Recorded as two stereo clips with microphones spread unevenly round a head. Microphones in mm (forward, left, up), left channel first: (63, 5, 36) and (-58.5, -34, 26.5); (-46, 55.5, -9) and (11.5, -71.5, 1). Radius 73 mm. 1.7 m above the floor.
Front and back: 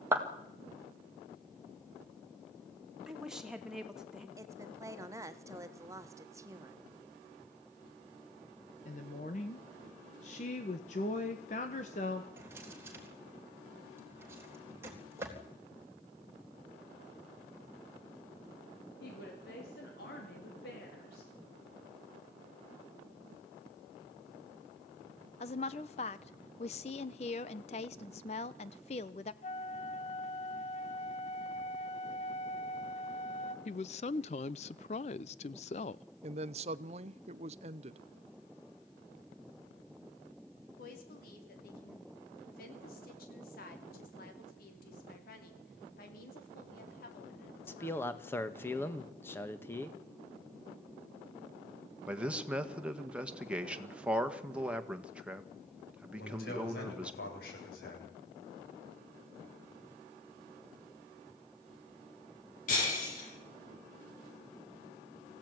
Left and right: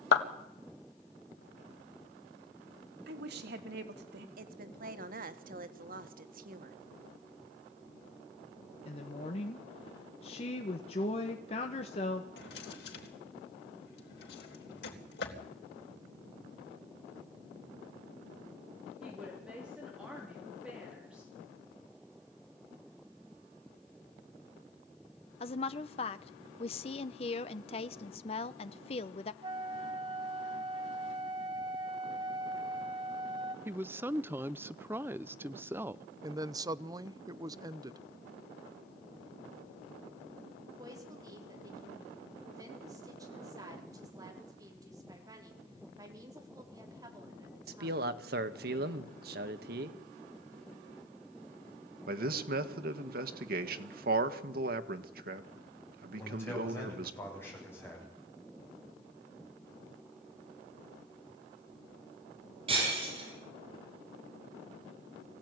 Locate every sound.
0.1 s a clap: 120° left, 1.9 m
3.1 s a woman speaking: 75° right, 3 m
4.4 s a woman speaking: 95° right, 1.7 m
8.8 s a woman speaking: 60° left, 1.5 m
12.4 s a drawer: 125° left, 4 m
19.0 s a woman speaking: 20° left, 4 m
25.4 s a woman speaking: 60° left, 0.9 m
29.4 s a flute: 10° right, 1.3 m
33.6 s a woman speaking: 5° left, 0.5 m
36.2 s a woman speaking: 125° right, 0.7 m
40.8 s a woman speaking: 5° left, 4.5 m
47.7 s a man speaking: 55° right, 1.6 m
52.1 s a man speaking: 80° right, 1.7 m
56.1 s a man speaking: 40° left, 8 m
62.7 s breaking glass: 10° right, 9.5 m